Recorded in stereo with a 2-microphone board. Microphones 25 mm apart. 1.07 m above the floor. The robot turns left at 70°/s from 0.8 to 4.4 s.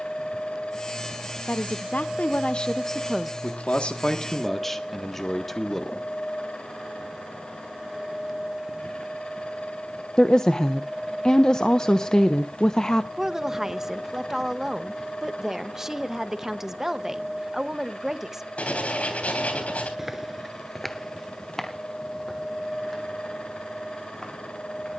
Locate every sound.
1.5 s a woman speaking: 120° left, 0.6 m; by 3.3 s 10° right, 0.6 m
3.4 s a man speaking: 80° left, 1.6 m; by 6.1 s 15° left, 1.6 m
10.2 s a woman speaking: 30° left (ahead or behind), 0.6 m
13.1 s a woman speaking: 20° right (ahead or behind), 0.9 m
18.6 s writing: 80° left, 3.5 m
20.0 s footsteps: 15° right (ahead or behind), 1.0 m; by 24.9 s 15° left (ahead or behind), 6 m